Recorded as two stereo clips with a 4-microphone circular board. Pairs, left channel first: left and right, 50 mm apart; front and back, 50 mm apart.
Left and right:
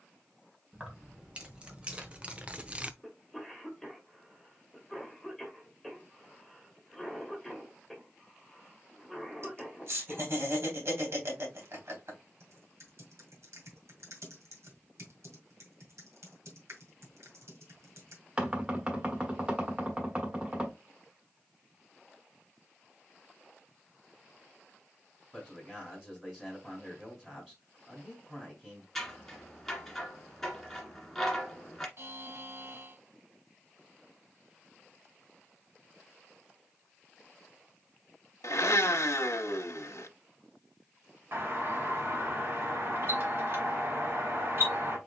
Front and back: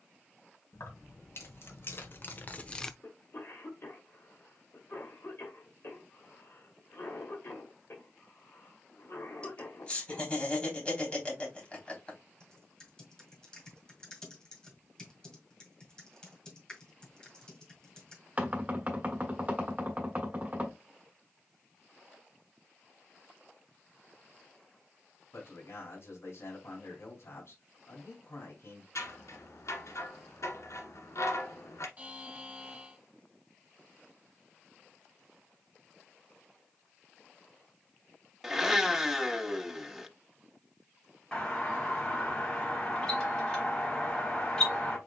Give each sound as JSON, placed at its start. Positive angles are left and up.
{"t": 0.7, "sound": "keys jangling", "azimuth_deg": -25, "distance_m": 2.0}
{"t": 3.0, "sound": "a cough", "azimuth_deg": 5, "distance_m": 2.0}
{"t": 9.4, "sound": "laughter", "azimuth_deg": -65, "distance_m": 3.0}
{"t": 12.4, "sound": "typing on a keyboard", "azimuth_deg": -75, "distance_m": 1.8}
{"t": 18.4, "sound": "knocking", "azimuth_deg": -140, "distance_m": 1.2}
{"t": 25.3, "sound": "a man speaking", "azimuth_deg": -10, "distance_m": 2.5}
{"t": 28.9, "sound": "scissors", "azimuth_deg": 5, "distance_m": 1.7}
{"t": 32.0, "sound": "a buzzer", "azimuth_deg": -120, "distance_m": 0.9}
{"t": 38.4, "sound": "a blender", "azimuth_deg": 95, "distance_m": 0.8}
{"t": 41.3, "sound": "a doorbell", "azimuth_deg": -70, "distance_m": 2.5}